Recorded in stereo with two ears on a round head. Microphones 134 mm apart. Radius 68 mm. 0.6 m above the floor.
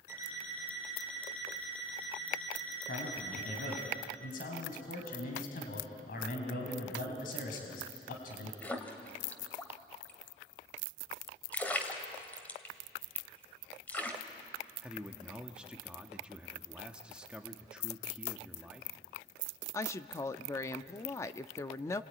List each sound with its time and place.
0.1 s an alarm clock: 55° left (ahead or behind), 7.5 m
2.9 s a man speaking: 65° left (ahead or behind), 4 m
8.6 s a splash: 10° left (ahead or behind), 2.0 m
14.8 s a man speaking: 5° right (ahead or behind), 1.3 m
19.7 s a woman speaking: 20° left (ahead or behind), 0.6 m